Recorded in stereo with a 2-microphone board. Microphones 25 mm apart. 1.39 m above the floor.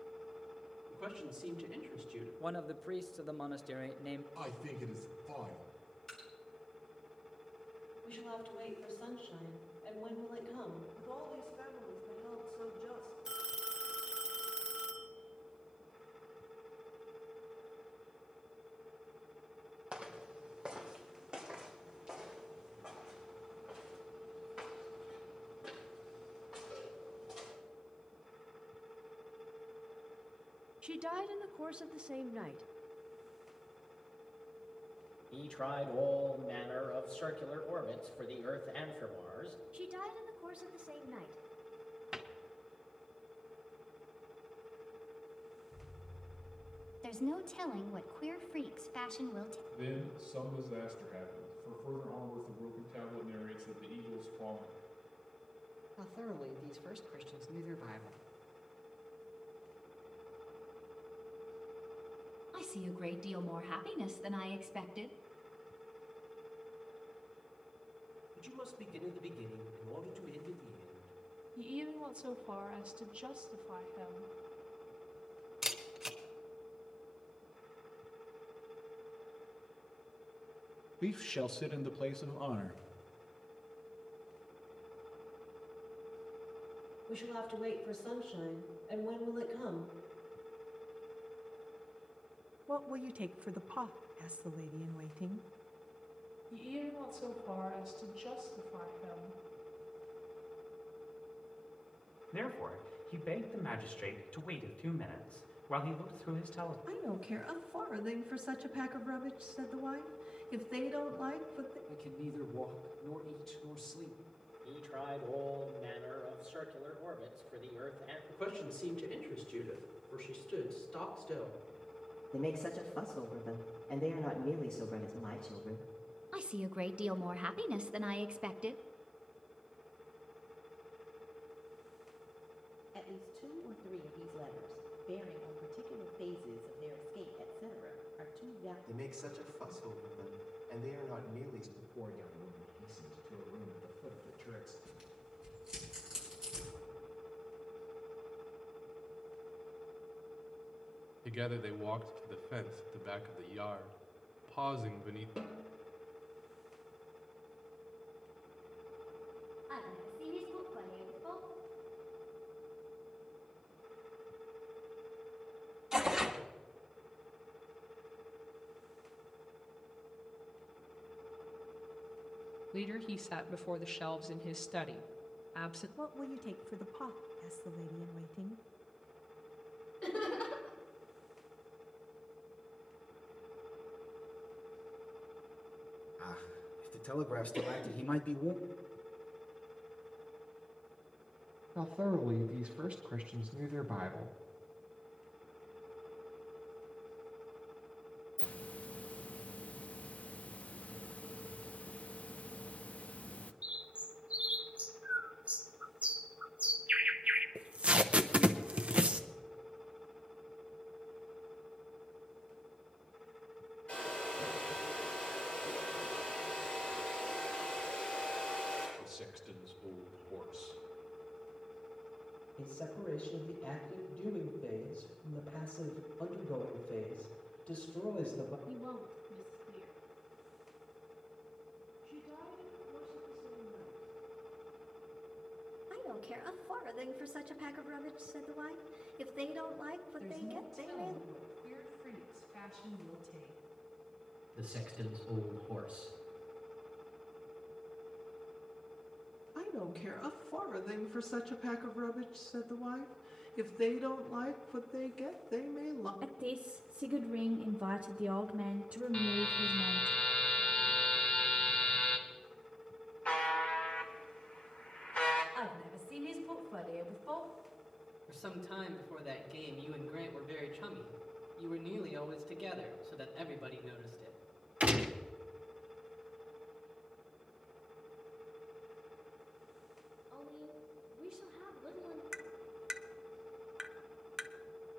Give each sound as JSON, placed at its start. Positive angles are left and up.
{"t": 0.9, "sound": "a woman speaking", "side_deg": -25, "distance_m": 4.0}
{"t": 2.4, "sound": "a man speaking", "side_deg": 0, "distance_m": 0.7}
{"t": 4.3, "sound": "a man speaking", "side_deg": 0, "distance_m": 2.0}
{"t": 6.1, "sound": "dripping", "side_deg": 20, "distance_m": 4.0}
{"t": 8.0, "sound": "a woman speaking", "side_deg": 50, "distance_m": 5.5}
{"t": 11.0, "sound": "a woman speaking", "side_deg": 25, "distance_m": 3.0}
{"t": 13.2, "sound": "a phone ringing", "side_deg": -40, "distance_m": 1.3}
{"t": 19.9, "sound": "footsteps", "side_deg": -50, "distance_m": 3.0}
{"t": 26.7, "sound": "a cowbell", "side_deg": 45, "distance_m": 8.0}
{"t": 30.8, "sound": "a woman speaking", "side_deg": -45, "distance_m": 0.6}
{"t": 35.3, "sound": "a man speaking", "side_deg": 40, "distance_m": 2.5}
{"t": 39.7, "sound": "a woman speaking", "side_deg": -55, "distance_m": 1.3}
{"t": 42.1, "sound": "a cupboard door", "side_deg": -30, "distance_m": 1.0}
{"t": 45.7, "sound": "an explosion", "side_deg": 10, "distance_m": 3.5}
{"t": 47.0, "sound": "a woman speaking", "side_deg": 30, "distance_m": 0.9}
{"t": 49.7, "sound": "a man speaking", "side_deg": -45, "distance_m": 8.0}
{"t": 56.0, "sound": "a man speaking", "side_deg": -20, "distance_m": 1.8}
{"t": 62.5, "sound": "a woman speaking", "side_deg": -25, "distance_m": 1.8}
{"t": 68.3, "sound": "a man speaking", "side_deg": -20, "distance_m": 3.0}
{"t": 71.6, "sound": "a woman speaking", "side_deg": -55, "distance_m": 0.8}
{"t": 75.6, "sound": "a camera shutter", "side_deg": -20, "distance_m": 1.1}
{"t": 81.0, "sound": "a man speaking", "side_deg": 20, "distance_m": 0.8}
{"t": 87.1, "sound": "a woman speaking", "side_deg": 10, "distance_m": 7.5}
{"t": 92.7, "sound": "a woman speaking", "side_deg": -70, "distance_m": 0.5}
{"t": 96.5, "sound": "a woman speaking", "side_deg": -10, "distance_m": 6.5}
{"t": 102.3, "sound": "a man speaking", "side_deg": 65, "distance_m": 1.8}
{"t": 106.9, "sound": "a woman speaking", "side_deg": -75, "distance_m": 1.5}
{"t": 111.9, "sound": "a man speaking", "side_deg": 15, "distance_m": 3.0}
{"t": 114.6, "sound": "a man speaking", "side_deg": -35, "distance_m": 4.0}
{"t": 118.3, "sound": "a woman speaking", "side_deg": 30, "distance_m": 5.5}
{"t": 122.3, "sound": "a man speaking", "side_deg": 40, "distance_m": 1.7}
{"t": 126.3, "sound": "a woman speaking", "side_deg": -50, "distance_m": 0.7}
{"t": 132.9, "sound": "a woman speaking", "side_deg": 10, "distance_m": 1.8}
{"t": 138.9, "sound": "a man speaking", "side_deg": -20, "distance_m": 4.0}
{"t": 141.8, "sound": "a man speaking", "side_deg": 5, "distance_m": 2.0}
{"t": 144.8, "sound": "tearing paper", "side_deg": -20, "distance_m": 6.5}
{"t": 151.2, "sound": "a man speaking", "side_deg": -30, "distance_m": 0.9}
{"t": 155.4, "sound": "a snare drum", "side_deg": -15, "distance_m": 2.5}
{"t": 159.7, "sound": "a woman speaking", "side_deg": -35, "distance_m": 3.0}
{"t": 165.9, "sound": "tearing paper", "side_deg": -30, "distance_m": 1.1}
{"t": 172.7, "sound": "a woman speaking", "side_deg": 15, "distance_m": 0.8}
{"t": 176.0, "sound": "a woman speaking", "side_deg": 10, "distance_m": 0.5}
{"t": 180.0, "sound": "laughter", "side_deg": 40, "distance_m": 6.5}
{"t": 186.2, "sound": "a man speaking", "side_deg": 70, "distance_m": 1.2}
{"t": 187.5, "sound": "a cough", "side_deg": -10, "distance_m": 6.0}
{"t": 191.8, "sound": "a man speaking", "side_deg": -70, "distance_m": 1.0}
{"t": 198.4, "sound": "a hiss", "side_deg": 80, "distance_m": 0.6}
{"t": 203.6, "sound": "a bird", "side_deg": -70, "distance_m": 0.6}
{"t": 207.6, "sound": "tape being pulled", "side_deg": -60, "distance_m": 0.7}
{"t": 213.9, "sound": "a hair dryer", "side_deg": 60, "distance_m": 7.0}
{"t": 219.0, "sound": "a man speaking", "side_deg": -10, "distance_m": 3.5}
{"t": 222.6, "sound": "a man speaking", "side_deg": 60, "distance_m": 6.5}
{"t": 228.7, "sound": "a woman speaking", "side_deg": -65, "distance_m": 2.5}
{"t": 232.0, "sound": "a woman speaking", "side_deg": -15, "distance_m": 5.5}
{"t": 235.9, "sound": "a woman speaking", "side_deg": -70, "distance_m": 1.7}
{"t": 240.2, "sound": "a woman speaking", "side_deg": 5, "distance_m": 6.5}
{"t": 244.6, "sound": "a man speaking", "side_deg": -65, "distance_m": 2.0}
{"t": 249.6, "sound": "a woman speaking", "side_deg": 20, "distance_m": 2.5}
{"t": 256.2, "sound": "a woman speaking", "side_deg": -60, "distance_m": 0.7}
{"t": 259.1, "sound": "a buzzer", "side_deg": 40, "distance_m": 1.8}
{"t": 263.2, "sound": "a buzzer", "side_deg": 55, "distance_m": 2.5}
{"t": 265.5, "sound": "a woman speaking", "side_deg": -10, "distance_m": 6.0}
{"t": 268.3, "sound": "a man speaking", "side_deg": -5, "distance_m": 2.5}
{"t": 274.8, "sound": "a gunshot", "side_deg": -75, "distance_m": 1.3}
{"t": 280.3, "sound": "a woman speaking", "side_deg": -30, "distance_m": 4.5}
{"t": 282.3, "sound": "tapping", "side_deg": -20, "distance_m": 0.7}